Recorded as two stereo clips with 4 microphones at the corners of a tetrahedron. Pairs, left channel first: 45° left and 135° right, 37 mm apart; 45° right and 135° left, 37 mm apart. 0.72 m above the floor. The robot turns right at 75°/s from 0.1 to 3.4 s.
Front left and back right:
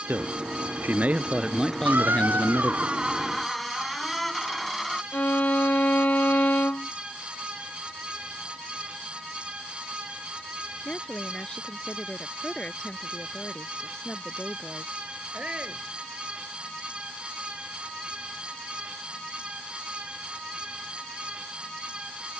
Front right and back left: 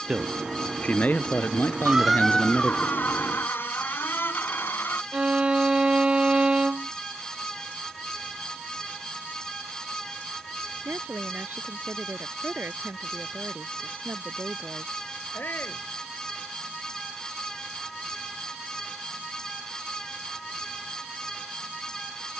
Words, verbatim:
Still, she may have thought it might fall into the hands of another person. Naturally enough, she considered it a further attempt of the authorities to snub the day boys. Hey!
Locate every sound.
0.1 s a man speaking: 165° right; by 2.9 s 45° left
1.9 s a squeak: 160° right; by 5.0 s 40° right
5.1 s a violin: 75° left
10.8 s a woman speaking: 110° left
15.3 s a shout: 80° right